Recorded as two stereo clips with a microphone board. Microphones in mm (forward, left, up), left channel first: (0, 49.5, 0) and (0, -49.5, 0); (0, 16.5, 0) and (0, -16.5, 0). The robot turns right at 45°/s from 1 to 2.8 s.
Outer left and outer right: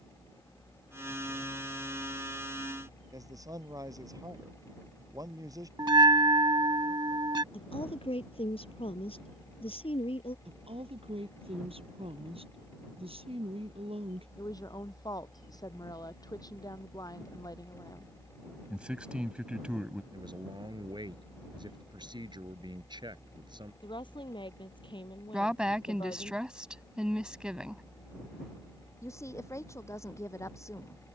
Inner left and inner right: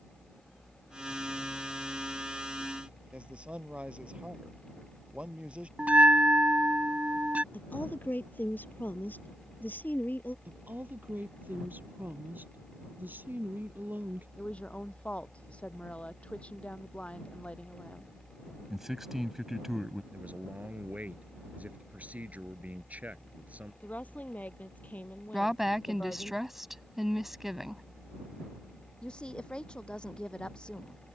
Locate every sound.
3.1 s a man speaking: 35° right (ahead or behind)
5.8 s a bell: 50° right (ahead or behind)
7.5 s a woman speaking: 65° left (ahead or behind)
10.4 s a woman speaking: 70° right (ahead or behind)
14.4 s a woman speaking: 40° left (ahead or behind)
18.7 s a man speaking: 10° right (ahead or behind)
20.1 s a man speaking: 50° right (ahead or behind)
23.8 s a woman speaking: 55° left (ahead or behind)
25.3 s a woman speaking: 10° right (ahead or behind)
29.0 s a woman speaking: 30° left (ahead or behind)